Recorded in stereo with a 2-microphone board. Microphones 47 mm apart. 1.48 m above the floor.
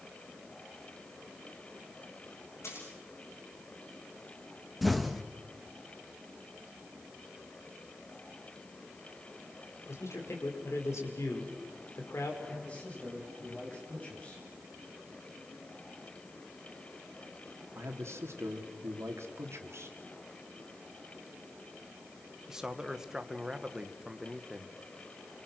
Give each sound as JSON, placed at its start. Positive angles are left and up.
{"t": 2.6, "sound": "a dropped coin", "side_deg": 80, "distance_m": 9.0}
{"t": 4.8, "sound": "an explosion", "side_deg": 0, "distance_m": 1.6}
{"t": 9.9, "sound": "a man speaking", "side_deg": 80, "distance_m": 5.5}
{"t": 12.4, "sound": "a man speaking", "side_deg": 25, "distance_m": 9.0}
{"t": 17.8, "sound": "a man speaking", "side_deg": -70, "distance_m": 3.0}
{"t": 22.5, "sound": "a man speaking", "side_deg": -15, "distance_m": 1.6}